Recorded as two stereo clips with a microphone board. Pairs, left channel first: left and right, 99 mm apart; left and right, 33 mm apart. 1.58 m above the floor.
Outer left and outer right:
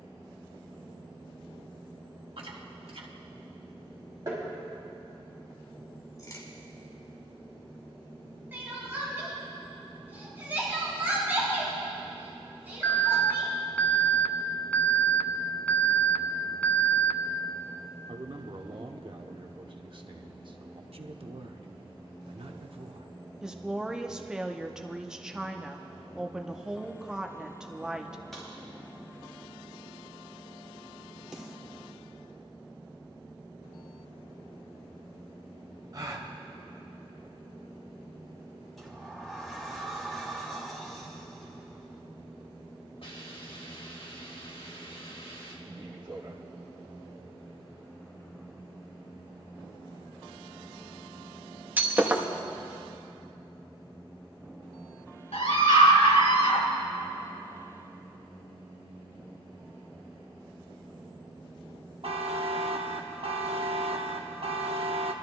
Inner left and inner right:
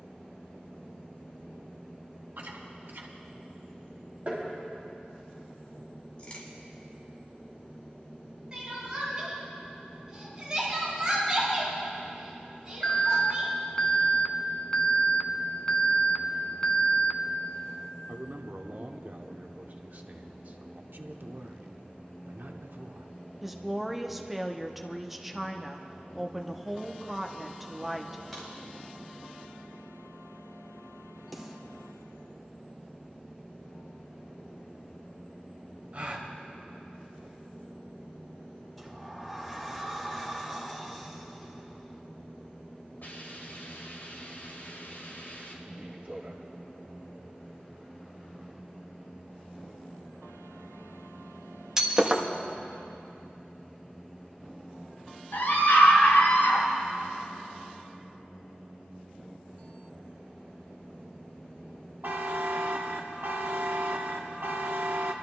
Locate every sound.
2.4 s chewing: 65° right (ahead or behind), 1.4 m
4.3 s tapping: 35° right (ahead or behind), 5 m
6.2 s a crack: 35° left (ahead or behind), 2.5 m
8.5 s crying: 20° right (ahead or behind), 4 m
12.8 s an alarm: 15° left (ahead or behind), 0.9 m
18.1 s a man speaking: 55° right (ahead or behind), 0.9 m
20.9 s a man speaking: 70° right (ahead or behind), 0.8 m
23.4 s a woman speaking: 5° right (ahead or behind), 0.6 m
28.3 s a crack: centre (ahead or behind), 5 m
31.3 s a snare drum: 5° right (ahead or behind), 1.2 m
35.9 s a gasp: 40° right (ahead or behind), 1.2 m
38.8 s a sliding door: centre (ahead or behind), 1.8 m
43.0 s a hiss: 65° left (ahead or behind), 1.9 m
45.6 s a man speaking: 45° right (ahead or behind), 1.1 m
51.8 s breaking glass: 15° right (ahead or behind), 1.0 m
55.3 s a scream: 85° left, 4.5 m
62.0 s a buzzer: 75° right (ahead or behind), 0.9 m